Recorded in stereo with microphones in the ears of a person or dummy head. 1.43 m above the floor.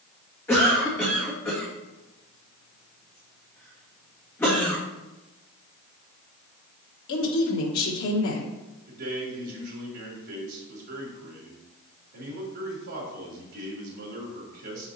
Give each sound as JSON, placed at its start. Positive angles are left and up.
{"t": 0.5, "sound": "a cough", "side_deg": 5, "distance_m": 2.0}
{"t": 7.1, "sound": "a woman speaking", "side_deg": 65, "distance_m": 1.5}
{"t": 8.9, "sound": "a man speaking", "side_deg": -70, "distance_m": 3.0}